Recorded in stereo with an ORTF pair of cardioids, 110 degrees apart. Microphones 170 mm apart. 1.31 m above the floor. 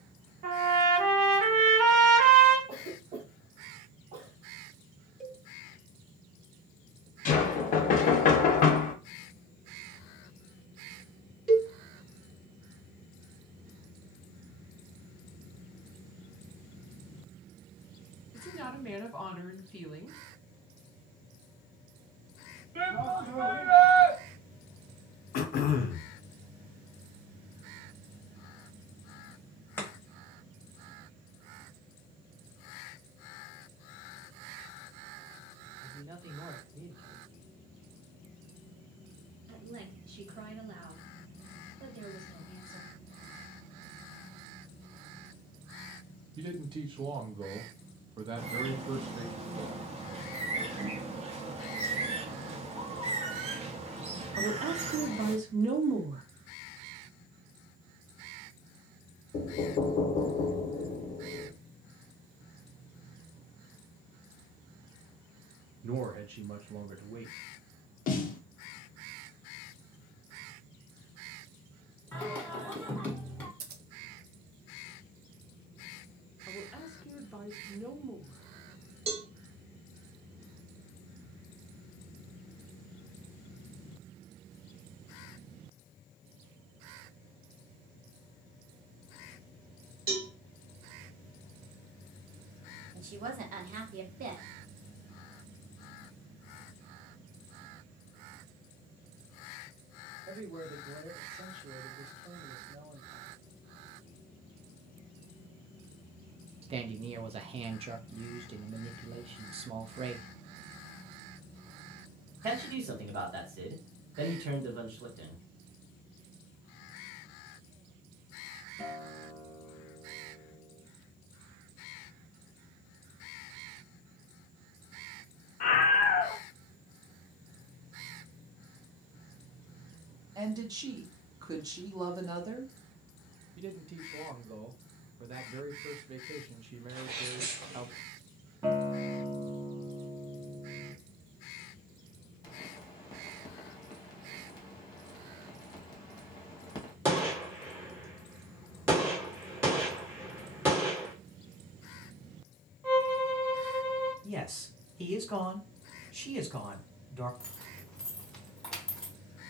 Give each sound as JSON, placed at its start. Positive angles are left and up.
{"t": 0.4, "sound": "a trumpet", "azimuth_deg": -65, "distance_m": 1.1}
{"t": 2.7, "sound": "a cough", "azimuth_deg": -50, "distance_m": 0.7}
{"t": 5.2, "sound": "a cowbell", "azimuth_deg": 0, "distance_m": 0.6}
{"t": 7.2, "sound": "knocking", "azimuth_deg": 50, "distance_m": 0.5}
{"t": 11.5, "sound": "a cowbell", "azimuth_deg": 0, "distance_m": 1.1}
{"t": 18.3, "sound": "a woman speaking", "azimuth_deg": 5, "distance_m": 1.3}
{"t": 22.8, "sound": "a shout", "azimuth_deg": -65, "distance_m": 1.4}
{"t": 25.3, "sound": "throat clearing", "azimuth_deg": 70, "distance_m": 0.6}
{"t": 29.8, "sound": "chopping", "azimuth_deg": 10, "distance_m": 1.0}
{"t": 35.8, "sound": "a man speaking", "azimuth_deg": -20, "distance_m": 1.0}
{"t": 39.5, "sound": "a woman speaking", "azimuth_deg": -65, "distance_m": 1.3}
{"t": 46.4, "sound": "a man speaking", "azimuth_deg": -30, "distance_m": 0.7}
{"t": 48.4, "sound": "a bird", "azimuth_deg": -40, "distance_m": 0.8}
{"t": 54.4, "sound": "a woman speaking", "azimuth_deg": -45, "distance_m": 0.9}
{"t": 59.3, "sound": "knocking", "azimuth_deg": 50, "distance_m": 0.6}
{"t": 65.8, "sound": "a man speaking", "azimuth_deg": -65, "distance_m": 0.6}
{"t": 68.1, "sound": "a snare drum", "azimuth_deg": 55, "distance_m": 0.5}
{"t": 72.1, "sound": "singing", "azimuth_deg": 10, "distance_m": 1.1}
{"t": 73.6, "sound": "scissors", "azimuth_deg": -70, "distance_m": 0.6}
{"t": 76.5, "sound": "a woman speaking", "azimuth_deg": -5, "distance_m": 0.8}
{"t": 79.1, "sound": "a cowbell", "azimuth_deg": -35, "distance_m": 0.6}
{"t": 90.1, "sound": "a cowbell", "azimuth_deg": -65, "distance_m": 1.4}
{"t": 92.9, "sound": "a woman speaking", "azimuth_deg": -55, "distance_m": 0.9}
{"t": 100.3, "sound": "a man speaking", "azimuth_deg": -45, "distance_m": 1.0}
{"t": 106.6, "sound": "a man speaking", "azimuth_deg": -35, "distance_m": 0.5}
{"t": 112.4, "sound": "a man speaking", "azimuth_deg": -65, "distance_m": 1.3}
{"t": 118.8, "sound": "a guitar", "azimuth_deg": 5, "distance_m": 0.8}
{"t": 125.6, "sound": "a scream", "azimuth_deg": 55, "distance_m": 0.5}
{"t": 130.3, "sound": "a woman speaking", "azimuth_deg": -25, "distance_m": 0.8}
{"t": 133.6, "sound": "a man speaking", "azimuth_deg": -40, "distance_m": 0.6}
{"t": 136.9, "sound": "a sneeze", "azimuth_deg": -60, "distance_m": 1.2}
{"t": 138.6, "sound": "a guitar", "azimuth_deg": -20, "distance_m": 0.9}
{"t": 142.4, "sound": "a pop", "azimuth_deg": 25, "distance_m": 0.9}
{"t": 147.1, "sound": "a gunshot", "azimuth_deg": -15, "distance_m": 1.1}
{"t": 152.8, "sound": "a violin", "azimuth_deg": -5, "distance_m": 1.2}
{"t": 154.2, "sound": "a man speaking", "azimuth_deg": 0, "distance_m": 1.2}
{"t": 157.4, "sound": "keys jangling", "azimuth_deg": 5, "distance_m": 0.8}